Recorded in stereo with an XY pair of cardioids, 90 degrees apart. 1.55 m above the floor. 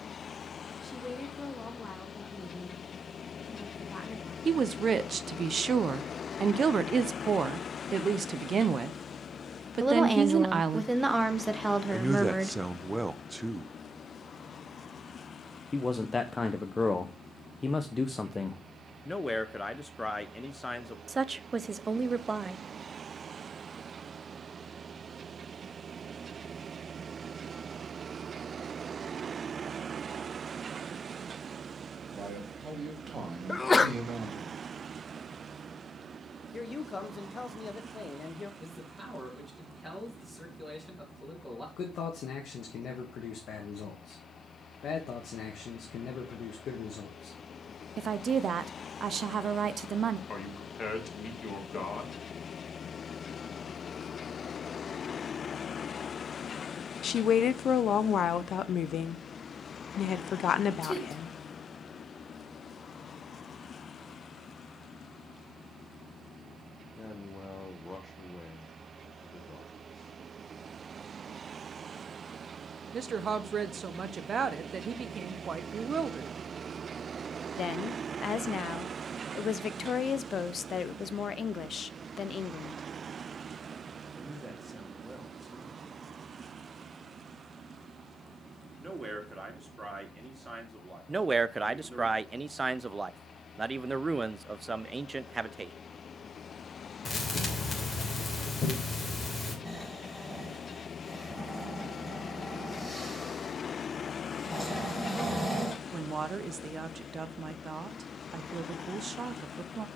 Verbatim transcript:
She waited for a long while without moving. She had forgotten about it. He was rich, to be sure, and Gilbert is poor, at least to begin with. But the then little he's Angela, an island. Within the arms that held her, I knew murmured. That sound well, too. He wasn't that kind of a girl. He must do something. Nowhere could I descry any signs of... Such was his only reply. Here you comes and tells me of a train, and here is the power which compels the circulation of political life. Good thoughts and actions can never produce bad results. Bad thoughts and actions can never produce good results. If I do that, I shall have a right to the money. Are you prepared to meet your God? She waited for a long while without moving, and had forgotten about him. Mister Hobbs read so much about it that he became quite bewildered. Then, as now, it was Victoria's boast that it was more English than England. That sound well. Nowhere could I descry any signs of life. Nowhere could I descry any signs of life, not even the ruins of some ancient habitation. Water is the object of my thought. I feel the cool shock of the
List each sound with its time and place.
0.8 s a woman speaking: 20° left, 1.3 m
4.5 s a woman speaking: 50° right, 0.7 m
9.8 s a woman speaking: 20° right, 1.1 m
11.9 s a man speaking: 15° right, 0.6 m
15.7 s a man speaking: 25° left, 0.7 m
19.1 s a man speaking: 15° left, 0.7 m
21.1 s a woman speaking: 35° right, 0.6 m
32.1 s a man speaking: 40° right, 2.5 m
33.5 s a sneeze: 25° left, 0.6 m
36.5 s a man speaking: 30° left, 1.5 m
38.6 s a man speaking: straight ahead, 3 m
41.8 s a man speaking: 65° left, 1.6 m
48.0 s a woman speaking: 60° right, 0.5 m
50.3 s a man speaking: 45° left, 2.5 m
57.0 s a woman speaking: 65° left, 0.6 m
60.8 s a woman speaking: 20° left, 4 m
67.0 s a man speaking: 25° left, 1.3 m
72.9 s a woman speaking: 50° right, 0.9 m
77.6 s a woman speaking: 55° left, 0.5 m
84.1 s a man speaking: 15° right, 2 m
88.8 s a man speaking: 25° right, 2.5 m
91.1 s a man speaking: 30° right, 0.5 m
97.0 s a thud: 35° left, 3 m
99.7 s snoring: 5° right, 2.5 m
105.9 s a woman speaking: 45° right, 0.7 m